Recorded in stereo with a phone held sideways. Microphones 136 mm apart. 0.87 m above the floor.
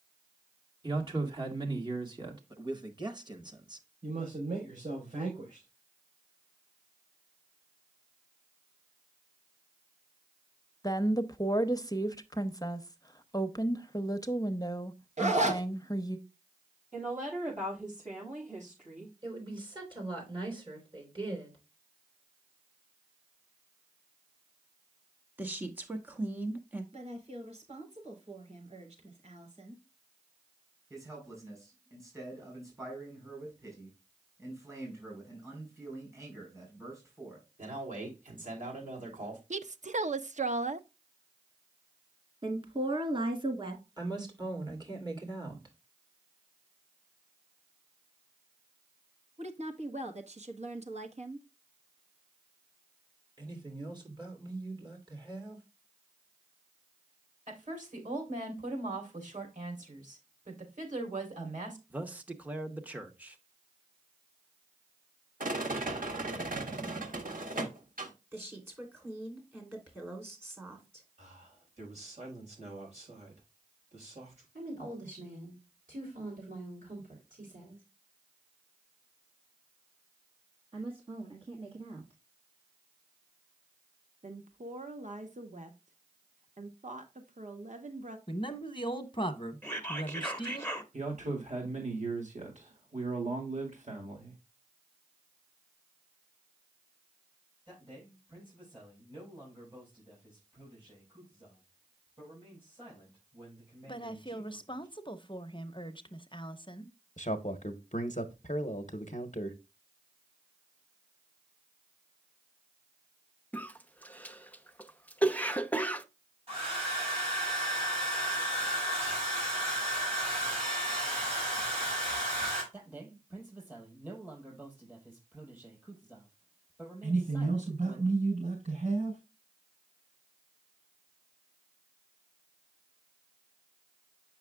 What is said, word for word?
He ought to have had many years yet. But with the guest incense, you must admit yourself vanquished. Then the poor deceived princess opened her little window and sang her youth. In a letter about his family history, it would be such a lot nicer if they did. The sheets were clean and... But I feel responsible for him, urged Miss Allison. His helplessness, instead of inspiring her with pity, inflamed her with an unfeeling anger that burst forth. Then I'll wait and send out another call. Keep still, Estralla. Then poor Eliza wept. I must own I can't make it out. Would it not be well that she should learn to like him? Anything else about me you'd like to have? At first the old man put him off with short answers, but the fiddler was a master. Thus declared the church. The sheets were clean and the pillows soft. There was silence now outside. The soft... I'm an oldish man, too fond of my own comforts, he says. I must own I can't make it out. Then poor Eliza wept and thought of her eleven brothers. Remember the old proverb, whoever steals... He ought to have had many years yet. We are a long-lived family. That day, Prince Vasily no longer boasted of his protege Kutuzov, but remained silent when the commander... But I feel responsible for him, urged Miss Allison. The shopwalker brings up parallel to the counter. That day, Prince Vasily no longer boasted of his protege Kutuzov, but remained Anything silent else about when... me you'd like to have?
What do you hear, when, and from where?
0.8 s a man speaking: 35° right (ahead or behind), 1.8 m
2.5 s a man speaking: 35° right (ahead or behind), 1.0 m
4.0 s a man speaking: 70° right (ahead or behind), 3 m
10.8 s a woman speaking: 25° left (ahead or behind), 0.7 m
15.2 s a zipper: 60° right (ahead or behind), 1.0 m
16.9 s a woman speaking: 65° right (ahead or behind), 5.5 m
19.2 s a woman speaking: 40° right (ahead or behind), 4 m
25.4 s a woman speaking: 15° right (ahead or behind), 0.9 m
26.9 s a woman speaking: 55° right (ahead or behind), 3.5 m
30.9 s a man speaking: 20° right (ahead or behind), 4 m
37.6 s a man speaking: 70° right (ahead or behind), 2.5 m
39.5 s a woman speaking: 60° right (ahead or behind), 0.6 m
42.4 s a woman speaking: 40° right (ahead or behind), 1.7 m
44.0 s a woman speaking: 30° right (ahead or behind), 2.5 m
49.4 s a woman speaking: 55° right (ahead or behind), 1.3 m
53.4 s a man speaking: 35° right (ahead or behind), 3 m
57.5 s a woman speaking: 65° right (ahead or behind), 3 m
61.9 s a man speaking: 10° right (ahead or behind), 1.0 m
65.4 s a rattle: 85° right, 1.2 m
68.3 s a woman speaking: 15° right (ahead or behind), 3 m
71.2 s a man speaking: 55° right (ahead or behind), 4.5 m
74.5 s a woman speaking: 80° right, 3 m
80.7 s a woman speaking: 40° right (ahead or behind), 1.5 m
84.2 s a woman speaking: 65° right (ahead or behind), 1.1 m
88.3 s a man speaking: 40° left (ahead or behind), 0.8 m
89.6 s whispering: 10° left (ahead or behind), 0.9 m
90.9 s a man speaking: 65° right (ahead or behind), 1.8 m
97.7 s a man speaking: 35° right (ahead or behind), 5.5 m
103.9 s a woman speaking: 35° left (ahead or behind), 0.7 m
107.2 s a man speaking: 60° left (ahead or behind), 0.7 m
113.5 s a cough: 10° left (ahead or behind), 0.7 m
116.5 s a hair dryer: 45° right (ahead or behind), 6 m
122.7 s a man speaking: 15° right (ahead or behind), 5 m
127.0 s a man speaking: 70° right (ahead or behind), 4 m